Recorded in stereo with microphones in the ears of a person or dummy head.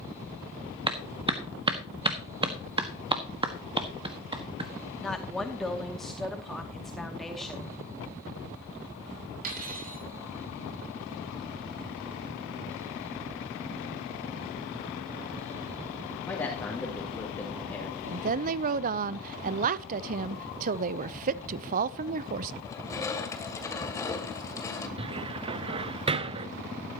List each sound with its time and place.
0.9 s a clap: 30° right (ahead or behind), 1.4 m
5.0 s a woman speaking: centre (ahead or behind), 2 m
9.4 s cutlery clinking: 50° right (ahead or behind), 5 m
16.3 s a man speaking: 15° left (ahead or behind), 2.5 m
18.1 s a woman speaking: 50° right (ahead or behind), 0.6 m
22.6 s crushing: 20° left (ahead or behind), 2.5 m
25.0 s a cupboard door: 30° right (ahead or behind), 0.6 m